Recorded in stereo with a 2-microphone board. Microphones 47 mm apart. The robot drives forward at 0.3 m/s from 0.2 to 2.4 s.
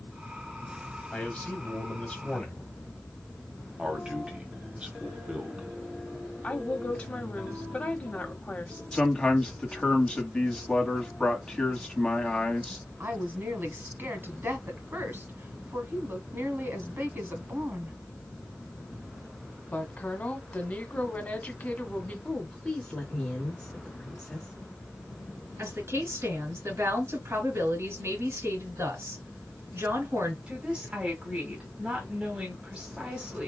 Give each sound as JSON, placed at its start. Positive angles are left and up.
{"t": 1.1, "sound": "a man speaking", "side_deg": 20, "distance_m": 1.6}
{"t": 3.8, "sound": "a man speaking", "side_deg": -20, "distance_m": 1.3}
{"t": 6.4, "sound": "a woman speaking", "side_deg": 25, "distance_m": 1.2}
{"t": 8.9, "sound": "a man speaking", "side_deg": 15, "distance_m": 1.2}
{"t": 13.0, "sound": "a woman speaking", "side_deg": -50, "distance_m": 1.5}
{"t": 19.7, "sound": "a woman speaking", "side_deg": 30, "distance_m": 1.3}
{"t": 22.2, "sound": "a woman speaking", "side_deg": 10, "distance_m": 1.6}
{"t": 25.6, "sound": "a woman speaking", "side_deg": -60, "distance_m": 2.5}
{"t": 30.5, "sound": "a woman speaking", "side_deg": -20, "distance_m": 1.5}